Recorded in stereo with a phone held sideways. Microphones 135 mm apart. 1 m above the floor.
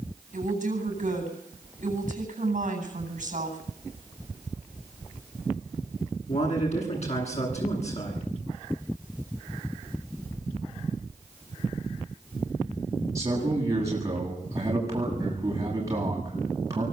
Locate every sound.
0.3 s a woman speaking: 65° right (ahead or behind), 9.5 m
6.3 s a man speaking: 55° left (ahead or behind), 10 m
13.2 s a man speaking: 25° right (ahead or behind), 9 m